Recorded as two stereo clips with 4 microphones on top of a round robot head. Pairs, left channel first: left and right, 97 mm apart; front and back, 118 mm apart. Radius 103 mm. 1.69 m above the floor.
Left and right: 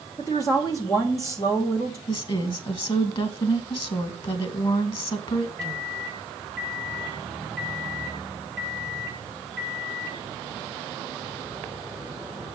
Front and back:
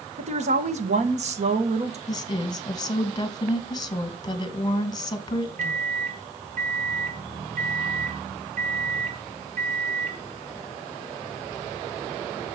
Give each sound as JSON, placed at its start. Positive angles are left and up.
{"t": 0.2, "sound": "a woman speaking", "azimuth_deg": 155, "distance_m": 1.9}
{"t": 2.1, "sound": "a woman speaking", "azimuth_deg": 55, "distance_m": 2.0}
{"t": 5.6, "sound": "a microwave", "azimuth_deg": 175, "distance_m": 1.1}